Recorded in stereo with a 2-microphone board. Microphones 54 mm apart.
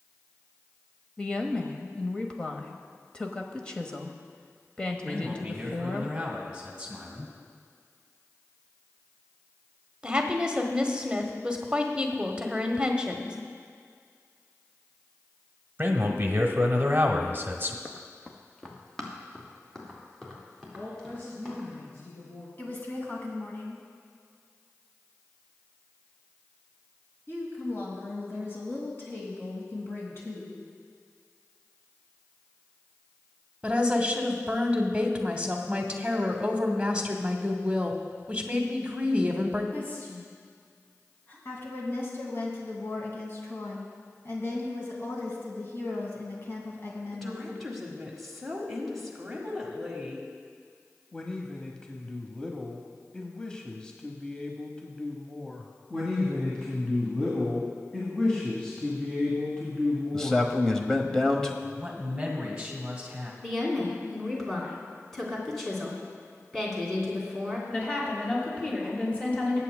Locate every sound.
1.2 s a woman speaking: 15° left (ahead or behind), 1.0 m
5.1 s a man speaking: 15° right (ahead or behind), 2.5 m
10.0 s a woman speaking: 20° right (ahead or behind), 1.0 m
15.8 s a man speaking: 35° right (ahead or behind), 1.0 m
17.9 s running footsteps: 20° left (ahead or behind), 1.3 m; by 21.7 s 5° left (ahead or behind), 5.5 m
20.7 s a woman speaking: 45° left (ahead or behind), 3 m
22.6 s a woman speaking: 35° left (ahead or behind), 2.5 m
27.3 s a woman speaking: 45° left (ahead or behind), 3 m
33.6 s a woman speaking: 20° right (ahead or behind), 1.2 m
39.7 s a woman speaking: 35° left (ahead or behind), 4.5 m
41.5 s a woman speaking: 45° left (ahead or behind), 2.5 m
47.1 s a woman speaking: centre (ahead or behind), 1.5 m
51.1 s a man speaking: 15° left (ahead or behind), 1.1 m
55.9 s a man speaking: 15° left (ahead or behind), 1.9 m
60.1 s a man speaking: 10° left (ahead or behind), 1.0 m
61.6 s a man speaking: 15° right (ahead or behind), 2 m
63.4 s a woman speaking: 5° left (ahead or behind), 3 m
67.7 s a woman speaking: 20° left (ahead or behind), 4 m